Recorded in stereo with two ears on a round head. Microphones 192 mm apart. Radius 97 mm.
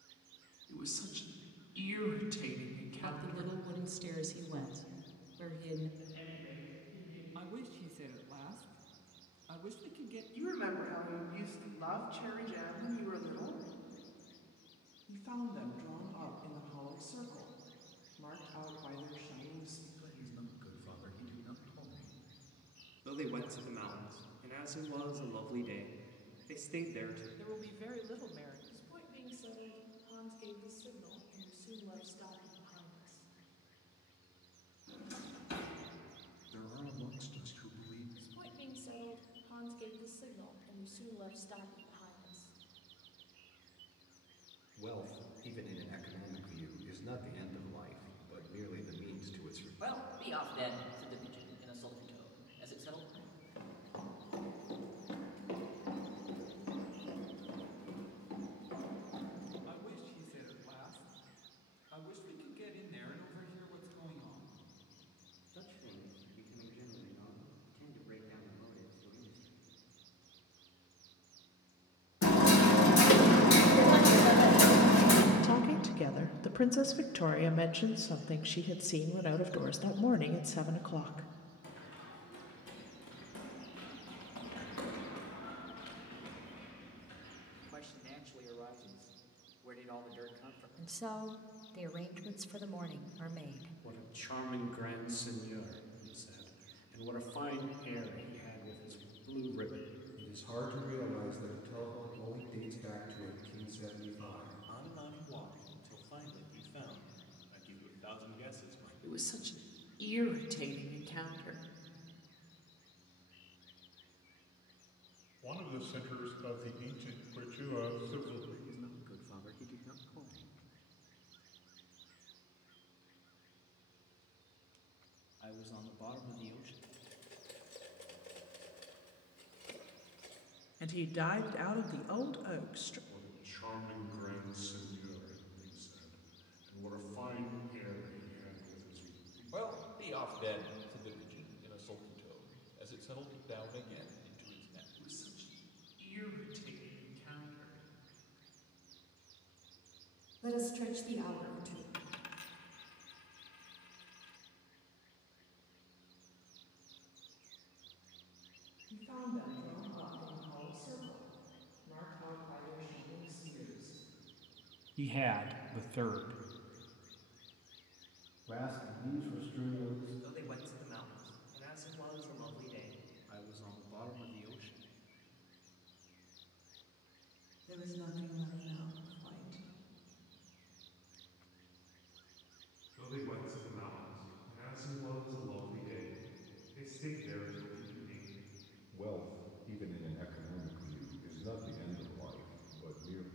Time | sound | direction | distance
0.7 | a woman speaking | 35° left (ahead or behind) | 1.8 m
3.0 | a woman speaking | 45° right (ahead or behind) | 1.0 m
6.0 | a woman speaking | 75° left (ahead or behind) | 4 m
7.3 | a man speaking | 30° right (ahead or behind) | 0.9 m
10.3 | a woman speaking | 60° left (ahead or behind) | 3 m
15.1 | a woman speaking | 45° left (ahead or behind) | 1.4 m
20.0 | a man speaking | 50° left (ahead or behind) | 2.5 m
23.1 | a man speaking | 40° right (ahead or behind) | 1.0 m
27.4 | a woman speaking | 5° left (ahead or behind) | 1.1 m
28.7 | a woman speaking | 35° left (ahead or behind) | 2.5 m
34.9 | a drawer | 80° left | 2.5 m
36.5 | a man speaking | 60° left (ahead or behind) | 1.5 m
38.1 | a woman speaking | 25° left (ahead or behind) | 1.3 m
44.8 | a man speaking | 50° left (ahead or behind) | 2 m
49.8 | a man speaking | 60° left (ahead or behind) | 2.5 m
53.1 | running footsteps | 55° left (ahead or behind) | 4 m
59.7 | a man speaking | 60° left (ahead or behind) | 2.5 m
65.5 | a man speaking | 55° left (ahead or behind) | 1.6 m
72.2 | hammering | 70° left (ahead or behind) | 1.7 m
75.3 | a woman speaking | 35° left (ahead or behind) | 0.6 m
81.6 | running footsteps | 55° left (ahead or behind) | 2 m
87.6 | a man speaking | centre (ahead or behind) | 1.3 m
90.8 | a woman speaking | centre (ahead or behind) | 0.8 m
93.8 | a man speaking | 35° left (ahead or behind) | 1.7 m
100.2 | a man speaking | 25° left (ahead or behind) | 5 m
104.7 | a man speaking | 30° left (ahead or behind) | 1.6 m
109.0 | a woman speaking | 20° left (ahead or behind) | 0.9 m
115.4 | a man speaking | 35° left (ahead or behind) | 2.5 m
118.5 | a man speaking | 40° left (ahead or behind) | 1.4 m
125.4 | a man speaking | 30° left (ahead or behind) | 0.8 m
126.8 | cutlery clinking | 40° left (ahead or behind) | 1.3 m
130.8 | a woman speaking | 55° left (ahead or behind) | 0.7 m
133.1 | a man speaking | 70° left (ahead or behind) | 3 m
139.5 | a man speaking | 30° left (ahead or behind) | 1.9 m
144.9 | a woman speaking | 75° left (ahead or behind) | 4 m
150.4 | a woman speaking | 40° left (ahead or behind) | 2.5 m
151.9 | a dropped coin | 55° left (ahead or behind) | 1.0 m
158.9 | a woman speaking | 50° left (ahead or behind) | 4 m
165.0 | a man speaking | 25° right (ahead or behind) | 0.7 m
168.5 | a man speaking | 35° left (ahead or behind) | 3.5 m
170.2 | a man speaking | 70° left (ahead or behind) | 3 m
173.3 | a man speaking | 10° left (ahead or behind) | 1.7 m
177.7 | a woman speaking | 55° left (ahead or behind) | 5 m
183.0 | a man speaking | 45° left (ahead or behind) | 5.5 m
188.9 | a man speaking | 35° left (ahead or behind) | 1.8 m